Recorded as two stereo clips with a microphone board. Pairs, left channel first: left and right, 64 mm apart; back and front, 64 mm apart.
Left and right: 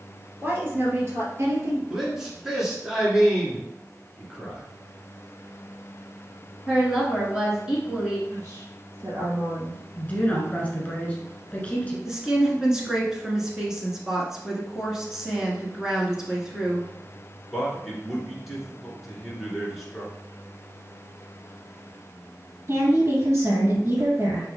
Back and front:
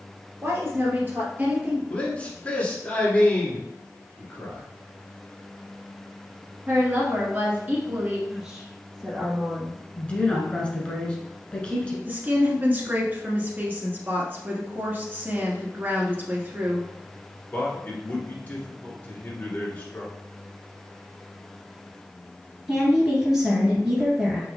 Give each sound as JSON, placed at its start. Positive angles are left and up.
{"t": 0.4, "sound": "a woman speaking", "azimuth_deg": -35, "distance_m": 1.9}
{"t": 1.9, "sound": "a man speaking", "azimuth_deg": -160, "distance_m": 1.6}
{"t": 6.7, "sound": "a woman speaking", "azimuth_deg": -20, "distance_m": 1.2}
{"t": 8.3, "sound": "a woman speaking", "azimuth_deg": -70, "distance_m": 1.7}
{"t": 10.0, "sound": "a woman speaking", "azimuth_deg": 130, "distance_m": 1.3}
{"t": 12.1, "sound": "a woman speaking", "azimuth_deg": -15, "distance_m": 1.2}
{"t": 17.5, "sound": "a man speaking", "azimuth_deg": -170, "distance_m": 1.6}
{"t": 22.7, "sound": "a woman speaking", "azimuth_deg": -75, "distance_m": 2.5}